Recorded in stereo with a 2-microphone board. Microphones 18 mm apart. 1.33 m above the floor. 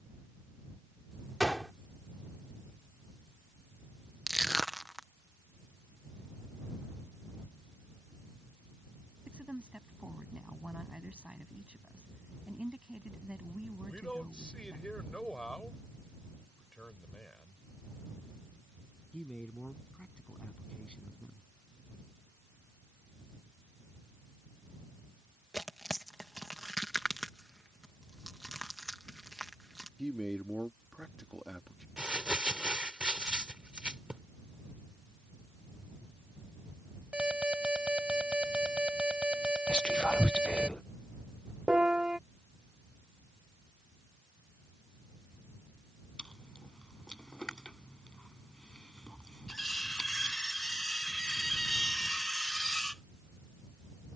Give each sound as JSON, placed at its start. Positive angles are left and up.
{"t": 1.4, "sound": "a gunshot", "side_deg": 15}
{"t": 4.3, "sound": "crushing", "side_deg": 5}
{"t": 9.3, "sound": "a woman speaking", "side_deg": -85}
{"t": 13.8, "sound": "a man speaking", "side_deg": 75}
{"t": 19.1, "sound": "a man speaking", "side_deg": 75}
{"t": 25.5, "sound": "tearing paper", "side_deg": 20}
{"t": 30.0, "sound": "a man speaking", "side_deg": 0}
{"t": 32.0, "sound": "crumpling", "side_deg": -65}
{"t": 37.1, "sound": "an alarm", "side_deg": -70}
{"t": 39.7, "sound": "whispering", "side_deg": 55}
{"t": 41.7, "sound": "a piano", "side_deg": -60}
{"t": 46.2, "sound": "chewing", "side_deg": 55}
{"t": 49.5, "sound": "cutlery clinking", "side_deg": 55}